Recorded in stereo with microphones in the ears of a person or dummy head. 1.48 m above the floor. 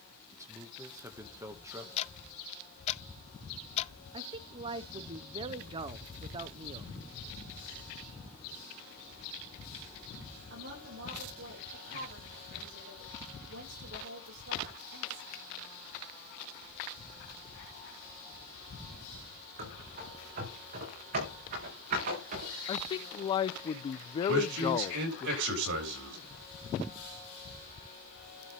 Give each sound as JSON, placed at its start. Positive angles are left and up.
{"t": 0.3, "sound": "a man speaking", "side_deg": -15, "distance_m": 1.9}
{"t": 2.0, "sound": "ticking", "side_deg": 35, "distance_m": 0.6}
{"t": 4.1, "sound": "a man speaking", "side_deg": -30, "distance_m": 0.5}
{"t": 10.5, "sound": "a woman speaking", "side_deg": -65, "distance_m": 6.5}
{"t": 15.3, "sound": "a finger snap", "side_deg": 50, "distance_m": 1.6}
{"t": 19.6, "sound": "running footsteps", "side_deg": -55, "distance_m": 4.5}
{"t": 22.7, "sound": "a man speaking", "side_deg": 30, "distance_m": 0.6}
{"t": 24.3, "sound": "a man speaking", "side_deg": -80, "distance_m": 7.0}